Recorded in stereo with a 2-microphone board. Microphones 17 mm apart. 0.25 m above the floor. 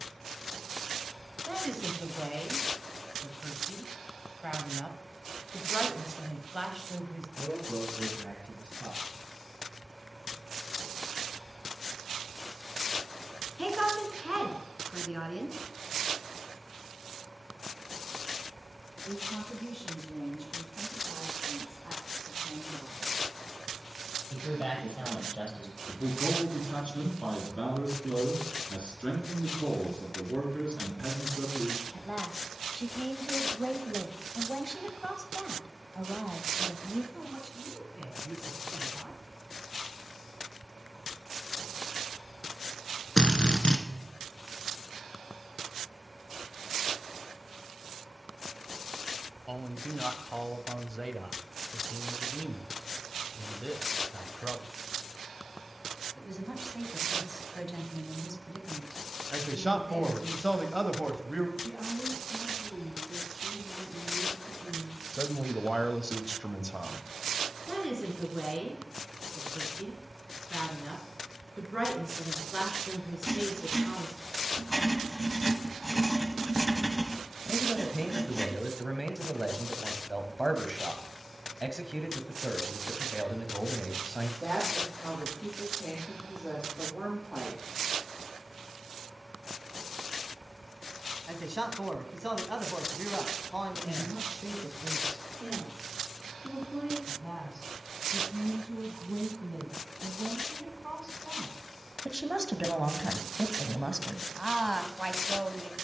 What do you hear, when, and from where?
1.5 s a woman speaking: 10° left (ahead or behind), 1.3 m
7.4 s a man speaking: 75° left (ahead or behind), 7 m
13.6 s a woman speaking: 40° right (ahead or behind), 2.5 m
19.1 s a woman speaking: 25° left (ahead or behind), 6 m
24.3 s a man speaking: 70° left (ahead or behind), 7 m
25.9 s a man speaking: 70° left (ahead or behind), 3 m
31.9 s a woman speaking: 10° left (ahead or behind), 1.5 m
37.1 s a man speaking: 5° left (ahead or behind), 2 m
43.2 s a drill: 55° left (ahead or behind), 1.1 m
49.5 s a man speaking: 10° right (ahead or behind), 0.9 m
56.1 s a woman speaking: 40° left (ahead or behind), 2 m
59.3 s a man speaking: 15° right (ahead or behind), 1.3 m
61.6 s a woman speaking: 45° left (ahead or behind), 1.9 m
65.1 s a man speaking: 25° left (ahead or behind), 1.0 m
67.7 s a woman speaking: 15° left (ahead or behind), 4 m
73.3 s writing: 15° left (ahead or behind), 1.1 m
77.5 s a man speaking: 30° left (ahead or behind), 1.6 m
84.4 s a woman speaking: 35° left (ahead or behind), 8.5 m
91.3 s a man speaking: 45° right (ahead or behind), 1.6 m
93.7 s a woman speaking: centre (ahead or behind), 3.5 m
95.4 s a woman speaking: 60° right (ahead or behind), 3.5 m
97.1 s a woman speaking: 55° left (ahead or behind), 2.5 m
102.0 s a woman speaking: 40° right (ahead or behind), 1.4 m
104.3 s a woman speaking: 45° right (ahead or behind), 1.4 m